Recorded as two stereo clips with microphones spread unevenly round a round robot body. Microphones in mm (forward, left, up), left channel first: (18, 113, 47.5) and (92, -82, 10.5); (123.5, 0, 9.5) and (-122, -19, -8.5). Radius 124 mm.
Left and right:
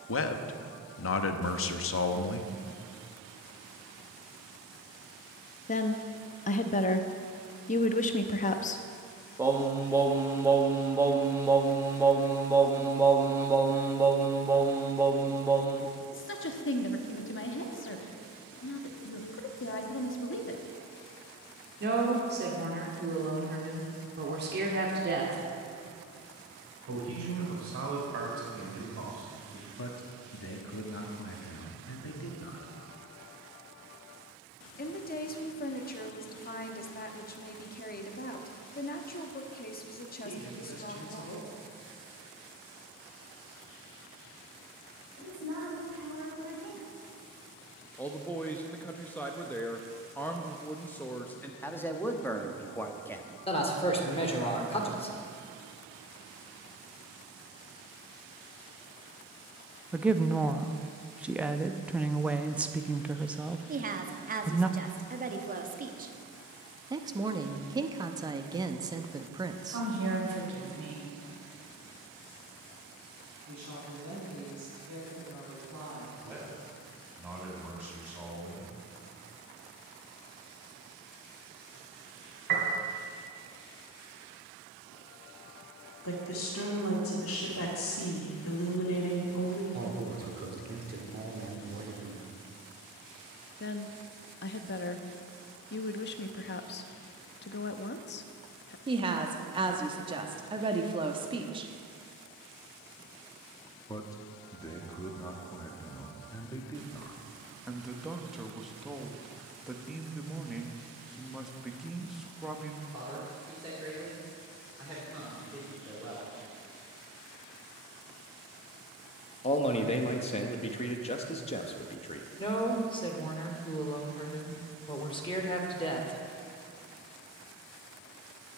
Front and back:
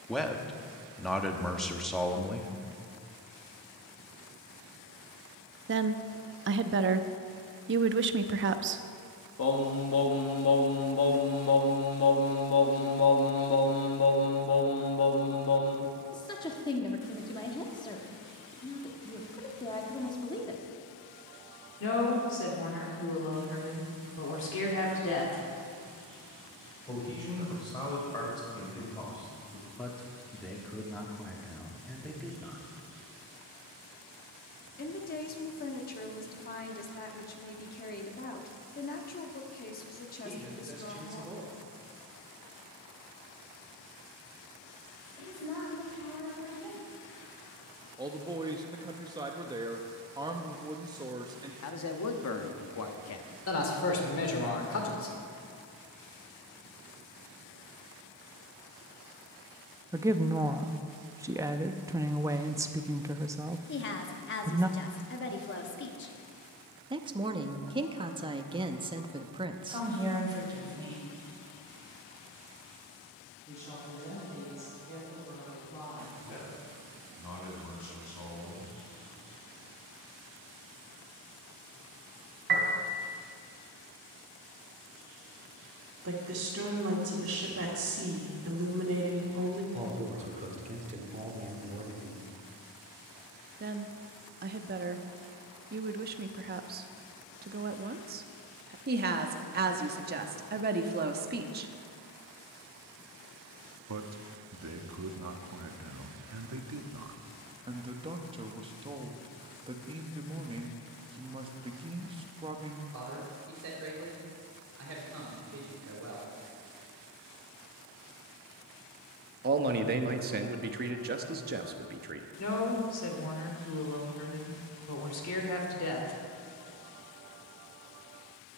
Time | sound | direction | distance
0.1 | a man speaking | 95° left | 0.8 m
5.7 | a woman speaking | 170° left | 0.6 m
9.4 | singing | 5° right | 1.1 m
16.1 | a woman speaking | 80° left | 1.1 m
21.8 | a woman speaking | 40° right | 2 m
26.9 | a man speaking | 70° right | 4 m
29.8 | a man speaking | 95° left | 1.7 m
34.8 | a woman speaking | 60° left | 1.2 m
40.2 | a man speaking | 100° left | 2.5 m
45.2 | a woman speaking | 70° right | 4 m
48.0 | a man speaking | 150° right | 0.7 m
51.6 | a man speaking | 25° left | 1.1 m
53.5 | a man speaking | 45° left | 2 m
59.9 | a woman speaking | 120° right | 0.5 m
63.7 | a woman speaking | 35° right | 1.3 m
66.9 | a woman speaking | 120° right | 0.6 m
69.7 | a woman speaking | 100° right | 3.5 m
73.5 | a woman speaking | 60° right | 5 m
76.2 | a man speaking | 15° left | 4.5 m
82.5 | a piano | 125° right | 2.0 m
86.0 | a woman speaking | 140° left | 1.8 m
89.7 | a man speaking | 115° right | 1.9 m
93.6 | a woman speaking | 150° left | 0.6 m
98.9 | a woman speaking | 130° right | 0.8 m
103.9 | a man speaking | 170° right | 1.0 m
107.7 | a man speaking | 135° right | 0.9 m
112.9 | a man speaking | 140° right | 3 m
119.4 | a man speaking | 170° left | 0.8 m
122.4 | a woman speaking | 40° left | 2.0 m